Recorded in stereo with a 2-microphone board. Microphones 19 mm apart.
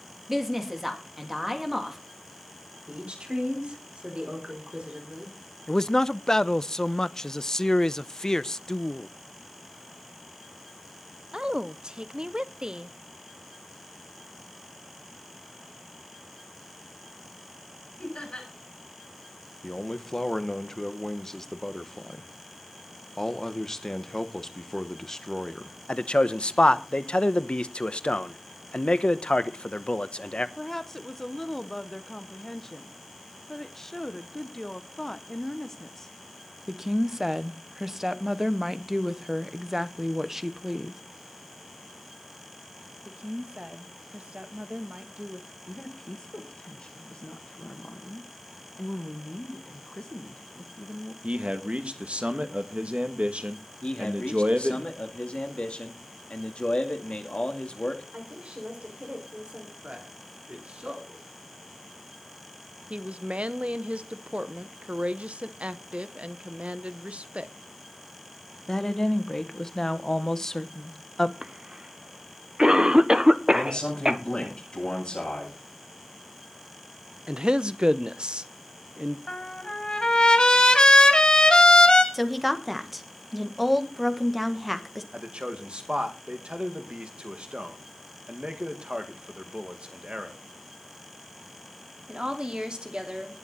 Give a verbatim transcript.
Business is up, and I am off. Beech trees? Said the oak inquisitively. It was not a battle so much as a series of fierce duels. Oh, take me with thee. The only flower known to have wings is the butterfly. All others stand helpless before the destroyer. At the chosen spot, they tether the beast to a stone and make it a target for their bullets and arrows. Perhaps it was a little above their comprehension, but it showed a good deal of thought and earnestness. The king said her stepmother might do with her exactly what she pleased. The king said her stepmother might do with even a peaceful detention was not to our mind, and when we needed imprisonment, it was even more. He had reached the summit of his ambition. He had reached the summit of his ambition, and the joy of it made all his work. I think she must have hit it in some fact. It's so. He was manly in his deportment, courageous and active, and commanded respect. That at any rate was now almost certain. Up. And something blinked to one side. And his goodness. In so he got that, and an old broken-down hack. At the chosen spot, they tether the beast to a stone and make it a target for their bullets and arrows. In all the years together,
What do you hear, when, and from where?
0.3 s a woman speaking: 10° right (ahead or behind), 3 m
2.9 s a woman speaking: 75° right (ahead or behind), 4.5 m
5.7 s a man speaking: 25° left (ahead or behind), 0.5 m
11.3 s a woman speaking: 40° right (ahead or behind), 0.7 m
18.0 s laughter: 55° left (ahead or behind), 8 m
19.6 s a man speaking: 20° left (ahead or behind), 1.2 m
25.9 s a man speaking: 55° left (ahead or behind), 0.8 m
30.6 s a woman speaking: 20° left (ahead or behind), 1.0 m
36.7 s a woman speaking: 15° right (ahead or behind), 1.0 m
43.0 s a woman speaking: 65° right (ahead or behind), 1.4 m
45.7 s a woman speaking: 60° left (ahead or behind), 1.4 m
51.2 s a man speaking: 75° right (ahead or behind), 1.4 m
53.8 s a man speaking: 65° left (ahead or behind), 2.5 m
58.1 s a woman speaking: 70° right (ahead or behind), 6 m
59.8 s a man speaking: 85° right, 3.5 m
62.9 s a woman speaking: 80° right, 0.8 m
68.7 s a woman speaking: 25° left (ahead or behind), 1.1 m
71.4 s a cough: 40° right (ahead or behind), 1.2 m
73.5 s a man speaking: 45° left (ahead or behind), 8.5 m
77.3 s a man speaking: 50° right (ahead or behind), 0.6 m
79.3 s a trumpet: 45° left (ahead or behind), 2 m
82.1 s a woman speaking: 5° right (ahead or behind), 1.4 m
85.1 s a man speaking: 60° right (ahead or behind), 2 m
92.1 s a woman speaking: 50° right (ahead or behind), 2.5 m